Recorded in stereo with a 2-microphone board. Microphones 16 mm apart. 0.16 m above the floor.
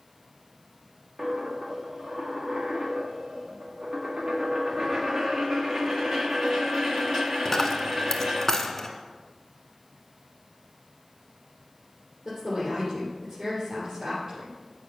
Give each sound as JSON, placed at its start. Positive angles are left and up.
{"t": 1.2, "sound": "a dropped coin", "side_deg": -60, "distance_m": 1.4}
{"t": 7.5, "sound": "a dropped coin", "side_deg": 25, "distance_m": 0.8}
{"t": 12.2, "sound": "a woman speaking", "side_deg": -45, "distance_m": 3.5}